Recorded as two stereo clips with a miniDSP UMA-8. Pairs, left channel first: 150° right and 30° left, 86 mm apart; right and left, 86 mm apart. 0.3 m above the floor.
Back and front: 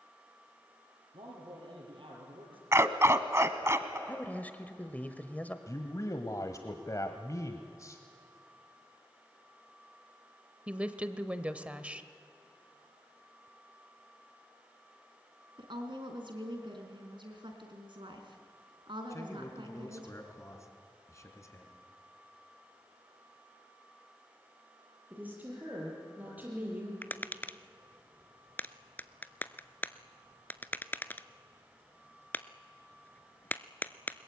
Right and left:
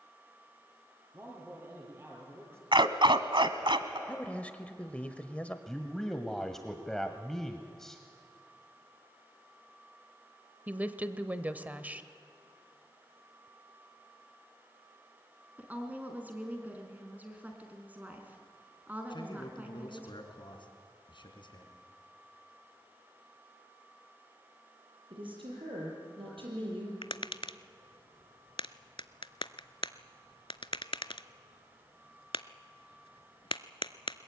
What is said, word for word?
I, I, I, I I would ask you to believe that he has a. You realize what that means. He lifted the window sash. But only what was really good in him was reflected in his wife. All that was Timmy not lifted quite the little good. square of cloth and shook his head. It is to her, not to me.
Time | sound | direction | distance
1.1 | a man speaking | 30° left | 7 m
2.7 | a dog barking | 85° left | 1.0 m
4.1 | a man speaking | 130° right | 1.0 m
5.7 | a man speaking | 175° right | 1.2 m
10.7 | a woman speaking | 75° left | 0.9 m
15.6 | a woman speaking | 20° left | 4 m
19.1 | a man speaking | 100° right | 3.5 m
25.1 | a woman speaking | 100° left | 8 m
27.0 | tapping | 80° right | 0.6 m